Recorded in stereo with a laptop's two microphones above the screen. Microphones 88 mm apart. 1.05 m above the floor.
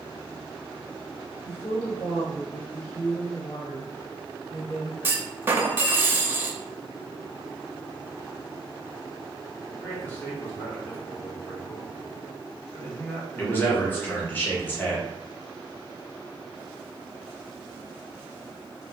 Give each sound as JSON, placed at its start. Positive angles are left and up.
{"t": 1.4, "sound": "a woman speaking", "side_deg": 60, "distance_m": 1.4}
{"t": 5.0, "sound": "a clunk", "side_deg": -20, "distance_m": 0.8}
{"t": 9.7, "sound": "a man speaking", "side_deg": 20, "distance_m": 1.4}
{"t": 13.4, "sound": "a man speaking", "side_deg": 20, "distance_m": 1.0}